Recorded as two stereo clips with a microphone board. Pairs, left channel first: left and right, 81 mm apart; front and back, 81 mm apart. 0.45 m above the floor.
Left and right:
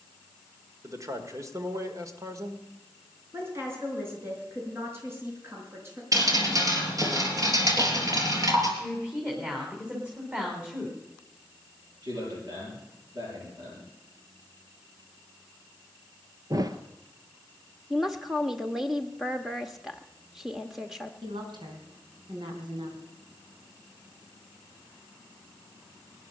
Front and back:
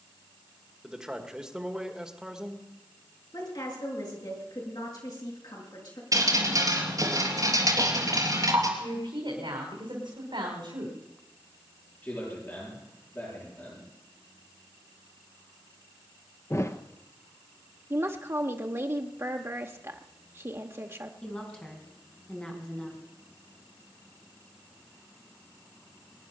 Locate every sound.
0.8 s a man speaking: 100° right, 1.7 m
3.3 s a woman speaking: 30° right, 6 m
6.1 s dripping: 135° right, 3 m
8.8 s a woman speaking: 165° right, 3 m
12.0 s a man speaking: 55° right, 9.5 m
16.5 s a thud: 50° right, 1.0 m
17.9 s a woman speaking: 170° right, 0.8 m
21.2 s a woman speaking: 75° right, 4 m